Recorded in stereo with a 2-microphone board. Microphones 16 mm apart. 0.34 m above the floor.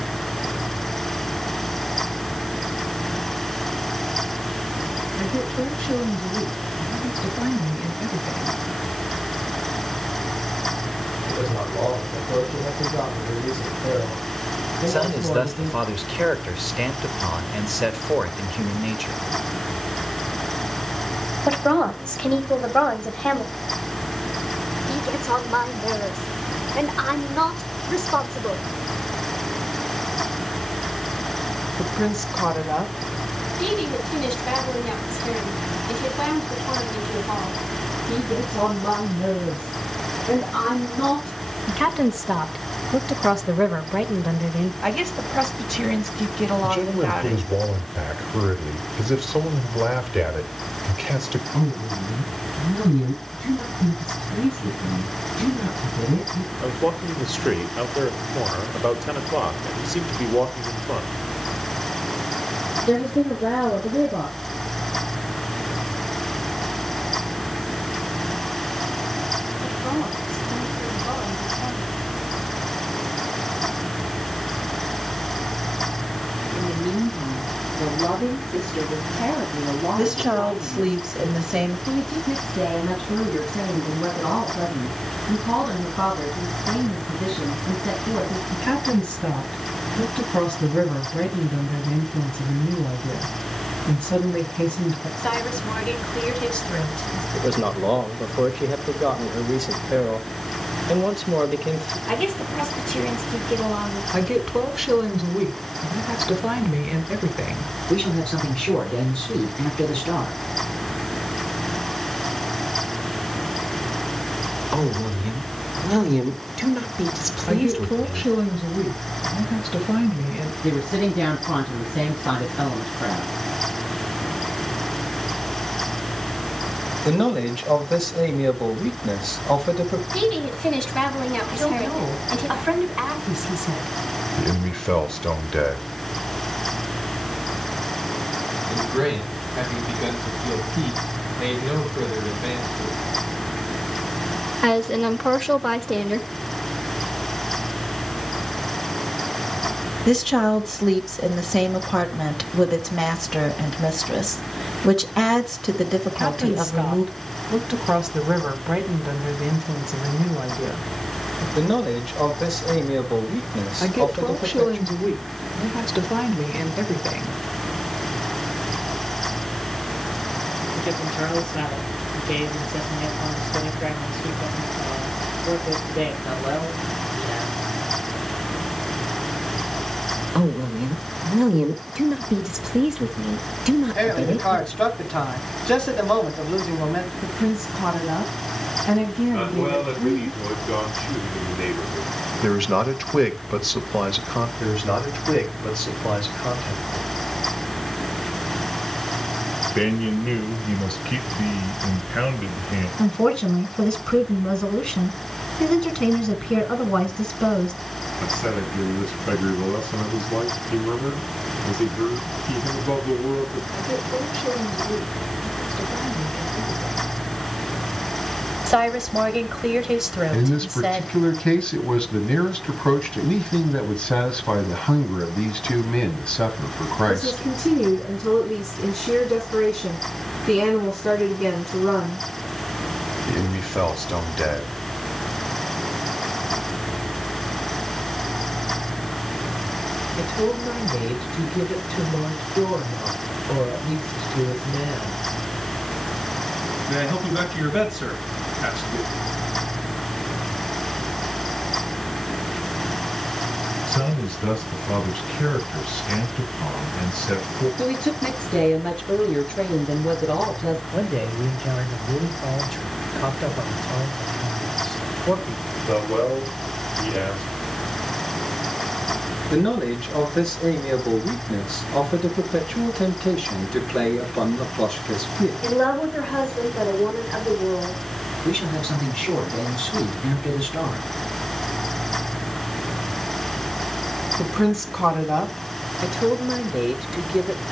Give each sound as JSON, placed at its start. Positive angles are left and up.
{"t": 5.2, "sound": "a woman speaking", "side_deg": 50, "distance_m": 6.0}
{"t": 11.3, "sound": "a man speaking", "side_deg": 40, "distance_m": 7.5}
{"t": 14.9, "sound": "a man speaking", "side_deg": 0, "distance_m": 1.0}
{"t": 21.5, "sound": "a woman speaking", "side_deg": 60, "distance_m": 1.7}
{"t": 24.9, "sound": "a woman speaking", "side_deg": 25, "distance_m": 0.9}
{"t": 31.8, "sound": "a woman speaking", "side_deg": 5, "distance_m": 1.1}
{"t": 33.6, "sound": "a woman speaking", "side_deg": 40, "distance_m": 8.0}
{"t": 38.1, "sound": "a woman speaking", "side_deg": 65, "distance_m": 5.0}
{"t": 41.7, "sound": "a woman speaking", "side_deg": -5, "distance_m": 1.0}
{"t": 44.8, "sound": "a woman speaking", "side_deg": 10, "distance_m": 1.6}
{"t": 46.6, "sound": "a man speaking", "side_deg": -20, "distance_m": 1.3}
{"t": 51.5, "sound": "a woman speaking", "side_deg": 55, "distance_m": 6.0}
{"t": 56.6, "sound": "a man speaking", "side_deg": -10, "distance_m": 0.9}
{"t": 62.9, "sound": "a woman speaking", "side_deg": 70, "distance_m": 4.5}
{"t": 69.6, "sound": "a woman speaking", "side_deg": 55, "distance_m": 8.0}
{"t": 76.5, "sound": "a woman speaking", "side_deg": 30, "distance_m": 5.0}
{"t": 80.0, "sound": "a woman speaking", "side_deg": -35, "distance_m": 1.5}
{"t": 81.9, "sound": "a woman speaking", "side_deg": 15, "distance_m": 4.5}
{"t": 88.5, "sound": "a woman speaking", "side_deg": 60, "distance_m": 4.5}
{"t": 95.2, "sound": "a woman speaking", "side_deg": 55, "distance_m": 2.0}
{"t": 97.3, "sound": "a man speaking", "side_deg": -15, "distance_m": 1.0}
{"t": 102.1, "sound": "a woman speaking", "side_deg": 40, "distance_m": 5.5}
{"t": 104.1, "sound": "a woman speaking", "side_deg": -15, "distance_m": 1.4}
{"t": 107.9, "sound": "a man speaking", "side_deg": 40, "distance_m": 6.5}
{"t": 114.7, "sound": "a woman speaking", "side_deg": -15, "distance_m": 1.1}
{"t": 117.5, "sound": "a woman speaking", "side_deg": 15, "distance_m": 1.8}
{"t": 120.6, "sound": "a woman speaking", "side_deg": 60, "distance_m": 7.5}
{"t": 127.0, "sound": "a man speaking", "side_deg": 10, "distance_m": 1.8}
{"t": 130.1, "sound": "a woman speaking", "side_deg": 35, "distance_m": 2.5}
{"t": 131.5, "sound": "a woman speaking", "side_deg": -35, "distance_m": 2.5}
{"t": 134.4, "sound": "a man speaking", "side_deg": 30, "distance_m": 1.2}
{"t": 138.7, "sound": "a man speaking", "side_deg": -25, "distance_m": 3.0}
{"t": 144.6, "sound": "a woman speaking", "side_deg": 10, "distance_m": 0.8}
{"t": 150.1, "sound": "a woman speaking", "side_deg": 5, "distance_m": 1.5}
{"t": 156.1, "sound": "a woman speaking", "side_deg": -40, "distance_m": 1.5}
{"t": 161.6, "sound": "a man speaking", "side_deg": -5, "distance_m": 1.8}
{"t": 163.8, "sound": "a woman speaking", "side_deg": 15, "distance_m": 1.2}
{"t": 170.8, "sound": "a man speaking", "side_deg": 35, "distance_m": 6.0}
{"t": 176.2, "sound": "a man speaking", "side_deg": 60, "distance_m": 8.5}
{"t": 180.3, "sound": "a woman speaking", "side_deg": -25, "distance_m": 0.8}
{"t": 183.9, "sound": "a man speaking", "side_deg": 35, "distance_m": 2.5}
{"t": 187.2, "sound": "a woman speaking", "side_deg": 5, "distance_m": 2.5}
{"t": 189.3, "sound": "a man speaking", "side_deg": 30, "distance_m": 4.0}
{"t": 192.4, "sound": "a man speaking", "side_deg": -5, "distance_m": 1.0}
{"t": 194.6, "sound": "a man speaking", "side_deg": 35, "distance_m": 5.5}
{"t": 199.8, "sound": "a man speaking", "side_deg": 45, "distance_m": 1.8}
{"t": 203.0, "sound": "a woman speaking", "side_deg": 45, "distance_m": 1.7}
{"t": 208.2, "sound": "a man speaking", "side_deg": 60, "distance_m": 8.0}
{"t": 213.7, "sound": "a woman speaking", "side_deg": 45, "distance_m": 4.0}
{"t": 218.7, "sound": "a woman speaking", "side_deg": -25, "distance_m": 1.3}
{"t": 220.3, "sound": "a man speaking", "side_deg": 60, "distance_m": 2.5}
{"t": 227.1, "sound": "a woman speaking", "side_deg": 25, "distance_m": 3.5}
{"t": 233.3, "sound": "a man speaking", "side_deg": 20, "distance_m": 1.6}
{"t": 240.2, "sound": "a woman speaking", "side_deg": 50, "distance_m": 4.5}
{"t": 246.9, "sound": "a man speaking", "side_deg": 0, "distance_m": 3.5}
{"t": 253.9, "sound": "a man speaking", "side_deg": 45, "distance_m": 4.5}
{"t": 257.8, "sound": "a woman speaking", "side_deg": 65, "distance_m": 5.5}
{"t": 260.9, "sound": "a man speaking", "side_deg": 10, "distance_m": 1.1}
{"t": 265.9, "sound": "a man speaking", "side_deg": 50, "distance_m": 8.5}
{"t": 269.5, "sound": "a man speaking", "side_deg": 25, "distance_m": 4.0}
{"t": 275.6, "sound": "a woman speaking", "side_deg": 50, "distance_m": 2.5}
{"t": 278.4, "sound": "a man speaking", "side_deg": 40, "distance_m": 6.0}
{"t": 284.4, "sound": "a woman speaking", "side_deg": 5, "distance_m": 1.8}
{"t": 286.0, "sound": "a woman speaking", "side_deg": -15, "distance_m": 0.9}